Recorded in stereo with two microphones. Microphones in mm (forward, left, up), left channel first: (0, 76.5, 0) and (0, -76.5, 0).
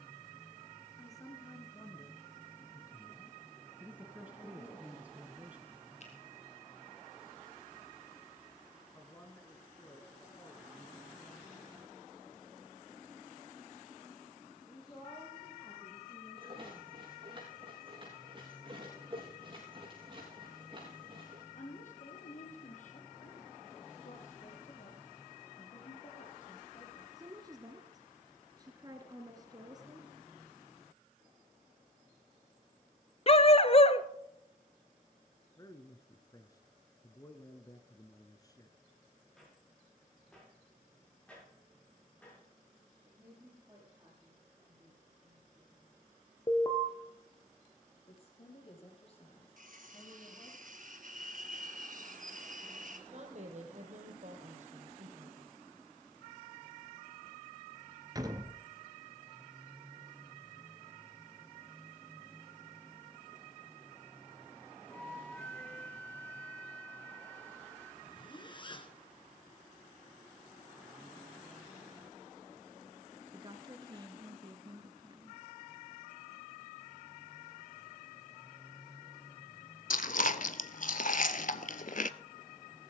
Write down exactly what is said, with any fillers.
I sometimes wonder. This is the first video that made this realization. Of one that was still I'm so happy to see you again. On this day, I need some shut up. So much as that? She cried almost joyously. Very innocent face. The boy ran back to the miner's ship. It made me quite happy to be It's splendid as exercise. How will your health? John Bailey, Evelyn Paul Armstrong, intimately. The doctor came and gave him a pen.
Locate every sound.
1.0 s a man speaking: 25° left (ahead or behind), 2 m
3.8 s a man speaking: 10° right (ahead or behind), 1.2 m
6.0 s a finger snap: 50° left (ahead or behind), 3 m
8.9 s a man speaking: 15° left (ahead or behind), 1.3 m
14.7 s a woman speaking: 25° left (ahead or behind), 4.5 m
16.4 s a rattle: 30° right (ahead or behind), 7.5 m
21.6 s a woman speaking: 55° left (ahead or behind), 5 m
27.2 s a woman speaking: 25° right (ahead or behind), 1.8 m
33.3 s a dog barking: 45° left (ahead or behind), 0.8 m
35.6 s a man speaking: 25° left (ahead or behind), 1.4 m
39.4 s footsteps: 5° left (ahead or behind), 7.5 m; by 42.4 s 10° left (ahead or behind), 8.5 m
43.0 s a woman speaking: 10° right (ahead or behind), 9 m
46.5 s an alarm: 25° left (ahead or behind), 2 m
48.1 s a woman speaking: 40° left (ahead or behind), 4.5 m
49.6 s cutlery clinking: 60° right (ahead or behind), 1.8 m
53.1 s a woman speaking: 50° right (ahead or behind), 4 m
58.1 s a door slam: 25° right (ahead or behind), 1.5 m
64.9 s a flute: 10° left (ahead or behind), 1.3 m
68.0 s a zipper: 35° left (ahead or behind), 1.8 m
73.3 s a woman speaking: 30° right (ahead or behind), 1.2 m
79.9 s chewing: 60° left (ahead or behind), 0.6 m